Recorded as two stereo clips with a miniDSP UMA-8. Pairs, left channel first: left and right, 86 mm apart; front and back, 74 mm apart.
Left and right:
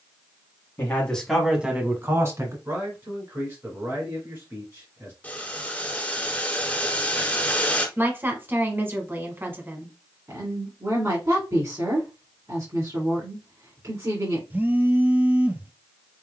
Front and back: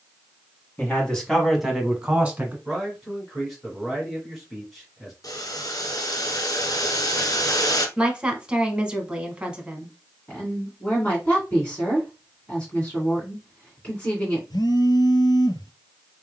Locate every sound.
0.8 s a man speaking: 50° left, 1.3 m; by 2.5 s 115° right, 1.6 m
2.6 s a man speaking: 90° right, 1.6 m
5.2 s boiling: 20° left, 1.0 m
8.0 s a woman speaking: 120° right, 1.1 m
10.3 s a woman speaking: 60° right, 1.9 m
14.5 s a phone buzzing: 25° right, 0.7 m